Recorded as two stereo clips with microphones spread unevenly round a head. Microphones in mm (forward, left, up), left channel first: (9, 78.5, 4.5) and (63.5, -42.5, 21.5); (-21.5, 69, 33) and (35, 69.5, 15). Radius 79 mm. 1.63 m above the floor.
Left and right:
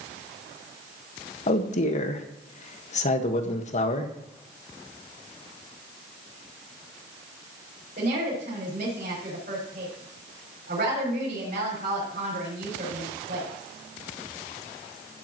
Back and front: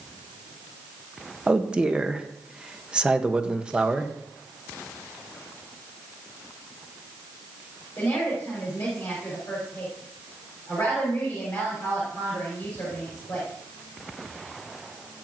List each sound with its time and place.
1.5 s a man speaking: 80° left, 1.8 m
8.0 s a woman speaking: 110° right, 6.5 m